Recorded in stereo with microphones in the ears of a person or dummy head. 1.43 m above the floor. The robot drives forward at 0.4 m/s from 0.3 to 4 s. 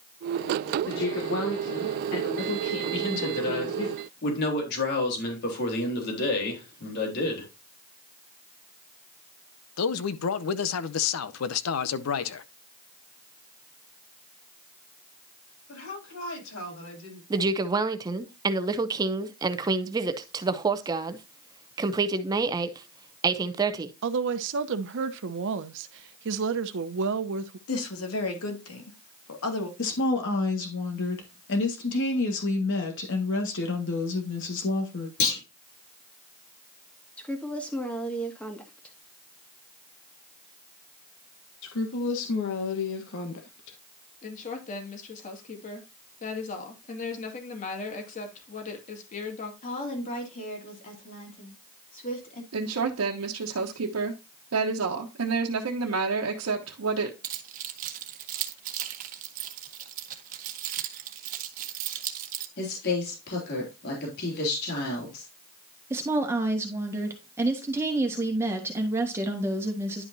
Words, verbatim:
The Duke of Wellington and the Little King. He hinted that I would know what drowse meant before the end of the day, and I did. Those we brought with us out of the south, where the stars are brighter. But how could I tell that I didn't... The Duke of Wellington and the Little King's and Queen's visit to the Horse Guards, completed May eighth, eighteen thirty. Although I seldom heard from Wallace, his letters were well worth... This was a very good thing, for otherwise... His small eyes wandered, and instantaneously met and rested on those of Missus Lawford. Scrupulous morality of conduct. Scrupulous morality of conduct. In short then, Mistress Housekeeper, that is all, and there is nothing the matter except what it is feared Doctor Tall and bright-haired was Atalantin, swift and... In short then, Mistress Housekeeper, that is all, and there is nothing the matter except what it... His face puckered like a peevish child's. His small eyes wandered, and instantaneously met and rested on those of Missus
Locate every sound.
0.8 s a woman speaking: 70° left (ahead or behind), 2.5 m; by 3.9 s 80° left, 2.5 m
2.9 s a man speaking: 60° left (ahead or behind), 4 m; by 7.5 s 65° left (ahead or behind), 3.5 m
9.8 s a man speaking: 80° left, 0.8 m
15.7 s a woman speaking: 85° left, 8 m
17.3 s a woman speaking: 20° right (ahead or behind), 0.7 m
24.0 s a woman speaking: 60° right (ahead or behind), 0.9 m
27.7 s a woman speaking: 80° left, 2.5 m
29.8 s a woman speaking: 60° left (ahead or behind), 1.7 m
35.2 s a clunk: 75° left (ahead or behind), 6.5 m
37.2 s a woman speaking: 5° left (ahead or behind), 1.8 m
41.6 s a woman speaking: 75° left (ahead or behind), 1.3 m
44.2 s a woman speaking: 45° left (ahead or behind), 2.5 m
49.6 s a woman speaking: 40° left (ahead or behind), 2.5 m
52.5 s a woman speaking: 80° right, 1.1 m
57.2 s keys jangling: 45° right (ahead or behind), 1.2 m
62.6 s a woman speaking: 60° left (ahead or behind), 3.5 m
65.9 s a woman speaking: 10° right (ahead or behind), 1.7 m